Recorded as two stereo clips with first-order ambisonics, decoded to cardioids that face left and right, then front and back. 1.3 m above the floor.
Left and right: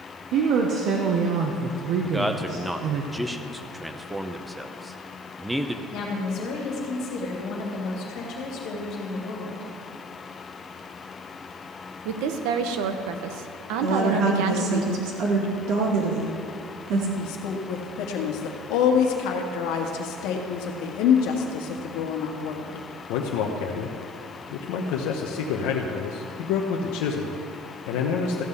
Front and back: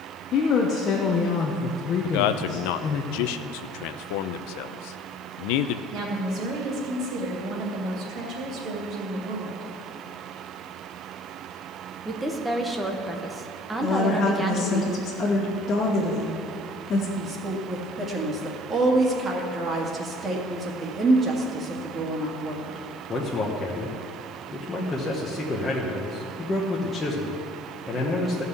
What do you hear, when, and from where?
0.3 s a woman speaking: 55° right, 1.0 m
2.0 s a man speaking: 5° right, 0.6 m
5.9 s a woman speaking: 130° left, 2.5 m
12.1 s a woman speaking: 100° right, 1.0 m
13.8 s a woman speaking: 65° right, 2 m
17.2 s a woman speaking: 110° left, 1.7 m
23.1 s a man speaking: 75° left, 1.0 m